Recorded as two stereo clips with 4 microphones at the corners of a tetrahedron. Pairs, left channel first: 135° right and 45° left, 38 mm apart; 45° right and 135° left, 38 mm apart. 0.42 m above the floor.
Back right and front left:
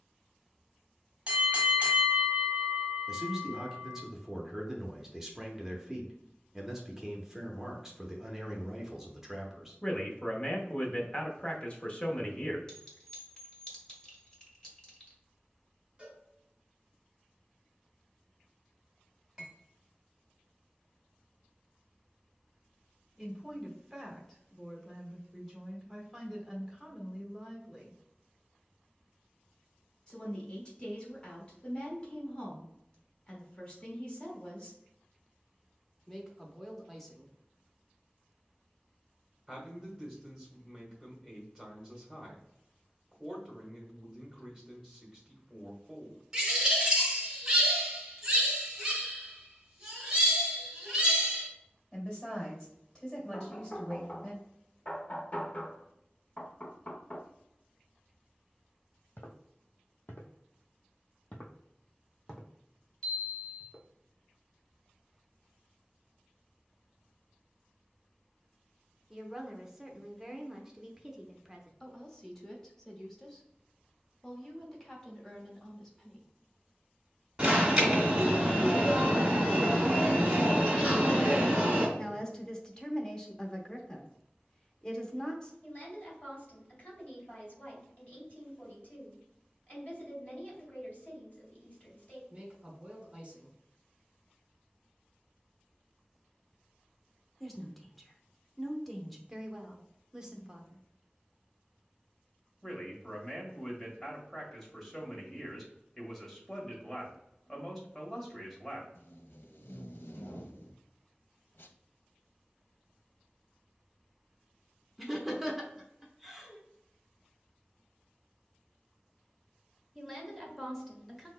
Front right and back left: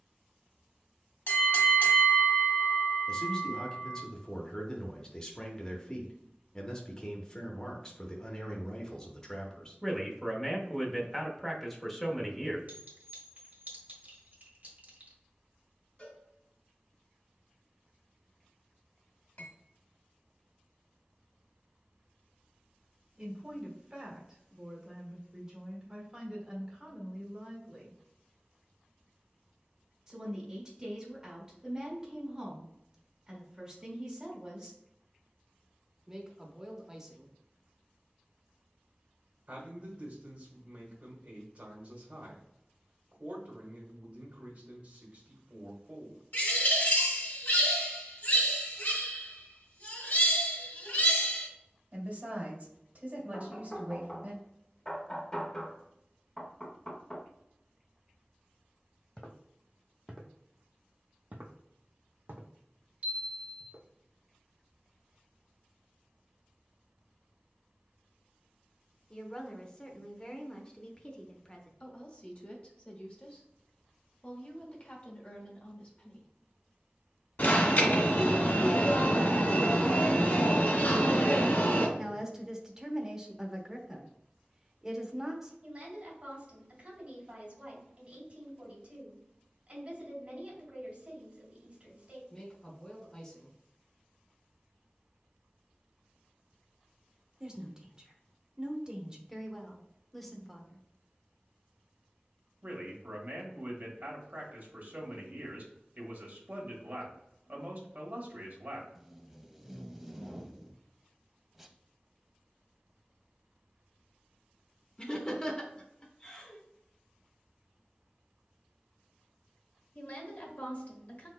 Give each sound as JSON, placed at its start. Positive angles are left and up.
{"t": 1.3, "sound": "a bell", "azimuth_deg": -15, "distance_m": 0.9}
{"t": 3.1, "sound": "a man speaking", "azimuth_deg": -10, "distance_m": 0.8}
{"t": 9.8, "sound": "a man speaking", "azimuth_deg": -130, "distance_m": 0.8}
{"t": 12.7, "sound": "a clink", "azimuth_deg": 155, "distance_m": 1.4}
{"t": 16.0, "sound": "a cowbell", "azimuth_deg": -5, "distance_m": 1.8}
{"t": 19.4, "sound": "cutlery clinking", "azimuth_deg": -25, "distance_m": 1.5}
{"t": 23.2, "sound": "a woman speaking", "azimuth_deg": 150, "distance_m": 1.3}
{"t": 30.1, "sound": "a woman speaking", "azimuth_deg": 175, "distance_m": 1.3}
{"t": 36.1, "sound": "a man speaking", "azimuth_deg": 140, "distance_m": 0.7}
{"t": 39.5, "sound": "a man speaking", "azimuth_deg": 145, "distance_m": 1.3}
{"t": 46.3, "sound": "a bird", "azimuth_deg": -25, "distance_m": 1.1}
{"t": 51.9, "sound": "a woman speaking", "azimuth_deg": 155, "distance_m": 2.0}
{"t": 53.3, "sound": "knocking", "azimuth_deg": -105, "distance_m": 0.6}
{"t": 59.2, "sound": "footsteps", "azimuth_deg": -115, "distance_m": 1.1}
{"t": 63.0, "sound": "a chime", "azimuth_deg": 160, "distance_m": 2.5}
{"t": 69.1, "sound": "a woman speaking", "azimuth_deg": -10, "distance_m": 0.8}
{"t": 71.8, "sound": "a woman speaking", "azimuth_deg": -60, "distance_m": 1.1}
{"t": 77.4, "sound": "an alarm", "azimuth_deg": -25, "distance_m": 1.7}
{"t": 82.0, "sound": "a woman speaking", "azimuth_deg": 175, "distance_m": 0.8}
{"t": 85.6, "sound": "a woman speaking", "azimuth_deg": 180, "distance_m": 2.5}
{"t": 92.3, "sound": "a man speaking", "azimuth_deg": 20, "distance_m": 1.4}
{"t": 97.4, "sound": "a woman speaking", "azimuth_deg": 135, "distance_m": 0.8}
{"t": 99.3, "sound": "a woman speaking", "azimuth_deg": 45, "distance_m": 0.7}
{"t": 102.6, "sound": "a man speaking", "azimuth_deg": 145, "distance_m": 1.6}
{"t": 109.0, "sound": "tape being pulled", "azimuth_deg": -140, "distance_m": 0.5}
{"t": 115.0, "sound": "laughter", "azimuth_deg": -30, "distance_m": 0.8}
{"t": 120.0, "sound": "a woman speaking", "azimuth_deg": -40, "distance_m": 1.3}